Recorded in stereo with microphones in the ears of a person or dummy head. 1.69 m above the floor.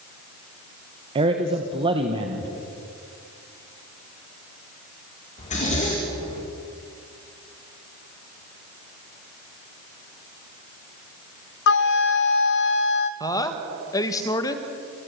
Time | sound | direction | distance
1.1 | a man speaking | 30° right (ahead or behind) | 1.2 m
5.4 | a zipper | 35° left (ahead or behind) | 4 m
11.7 | a flute | 60° left (ahead or behind) | 0.6 m
13.2 | a woman speaking | 20° left (ahead or behind) | 1.6 m